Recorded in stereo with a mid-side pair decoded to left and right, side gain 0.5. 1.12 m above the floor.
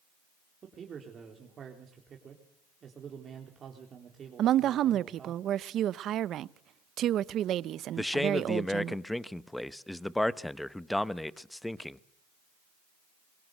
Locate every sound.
0.6 s a man speaking: 45° right, 3.5 m
4.4 s a woman speaking: 60° right, 0.7 m
8.0 s a man speaking: 10° left, 0.9 m